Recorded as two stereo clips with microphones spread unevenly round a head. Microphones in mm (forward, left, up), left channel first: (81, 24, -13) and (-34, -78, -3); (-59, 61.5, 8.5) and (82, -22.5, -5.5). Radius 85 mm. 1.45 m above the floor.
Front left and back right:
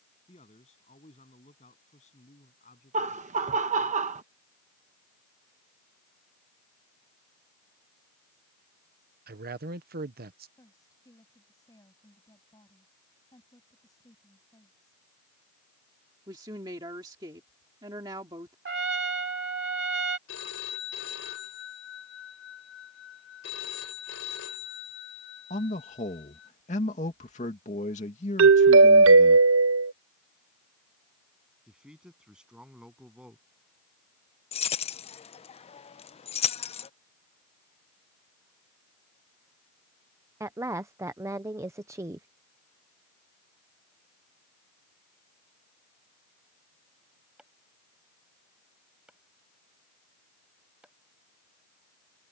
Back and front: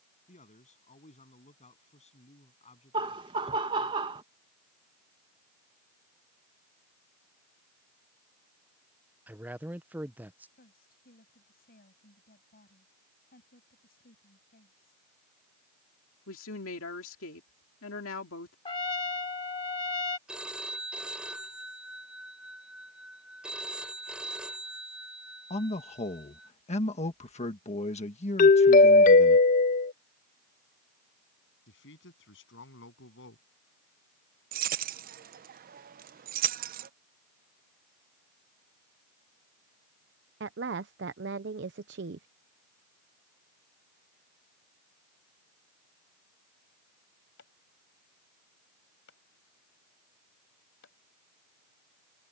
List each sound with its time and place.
0.3 s a man speaking: 100° left; by 3.9 s 95° left
2.9 s laughter: 95° right
9.3 s a man speaking: 110° right
10.6 s a woman speaking: 115° left
16.3 s a woman speaking: 150° left
18.6 s a trumpet: 150° right
20.3 s a phone ringing: 55° left
25.5 s a man speaking: 95° left
28.4 s a doorbell: 160° right
31.7 s a man speaking: 135° left
34.5 s keys jangling: 5° right
40.4 s a woman speaking: 65° right
47.4 s chopping: 135° left